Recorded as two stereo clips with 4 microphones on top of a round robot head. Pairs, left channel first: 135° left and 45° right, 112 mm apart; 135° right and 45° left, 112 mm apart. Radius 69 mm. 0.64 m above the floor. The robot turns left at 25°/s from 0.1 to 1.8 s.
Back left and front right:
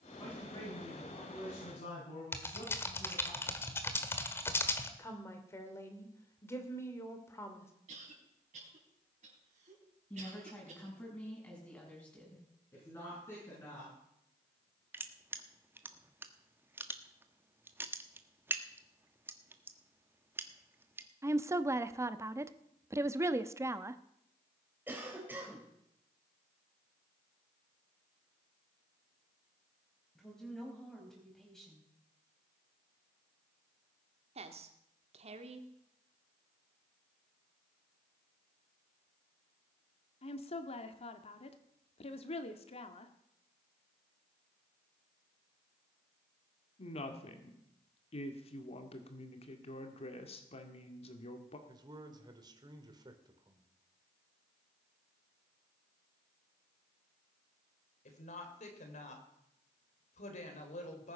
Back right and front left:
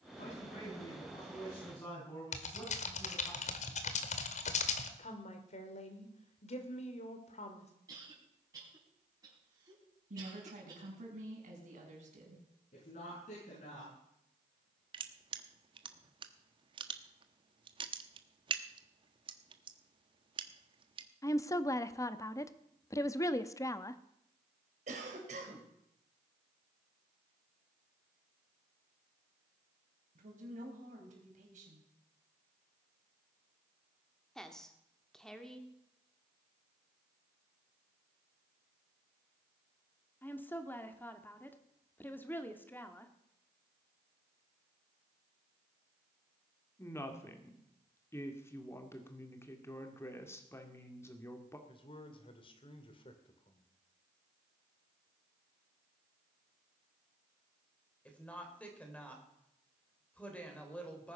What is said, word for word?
Lately, the population of Zybor was slipping into the pocket. Come, my fair lady, give me your promise. He never tried to comfort me as the others did. It's not thick enough. I am so glad I thought about it, but it was really Estrella. It'll do no harm to be patient. Yes, Carrie. I am so glad I thought about it, but it was really Estrella. Nothing. If you want to communicate your address by means of your pu- His words had a strange effect upon me. If not thick enough, put in a little butter.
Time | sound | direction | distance
0.2 | a man speaking | 155° right | 6.5 m
2.3 | typing on a keyboard | 155° right | 1.5 m
5.0 | a woman speaking | 155° right | 2.5 m
7.9 | a cough | 20° right | 4.5 m
10.1 | a woman speaking | 60° left | 5.5 m
12.7 | a woman speaking | 155° right | 8 m
14.9 | crushing | 25° left | 1.2 m
21.2 | a woman speaking | 95° right | 0.8 m
24.9 | a cough | 30° left | 3.5 m
30.1 | a woman speaking | 50° left | 5 m
34.4 | a woman speaking | 50° right | 1.7 m
40.2 | a woman speaking | 150° left | 1.5 m
46.8 | a woman speaking | 155° left | 1.8 m
51.7 | a man speaking | 95° right | 2 m
58.0 | a woman speaking | 145° left | 3.5 m